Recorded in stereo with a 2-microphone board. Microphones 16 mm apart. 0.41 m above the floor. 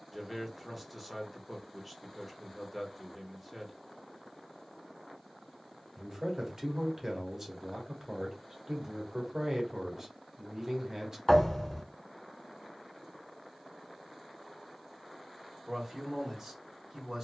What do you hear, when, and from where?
0.1 s a man speaking: centre (ahead or behind), 0.9 m
6.0 s a man speaking: 35° right (ahead or behind), 1.1 m
11.3 s a thud: 25° left (ahead or behind), 1.9 m
15.7 s a man speaking: 15° right (ahead or behind), 1.5 m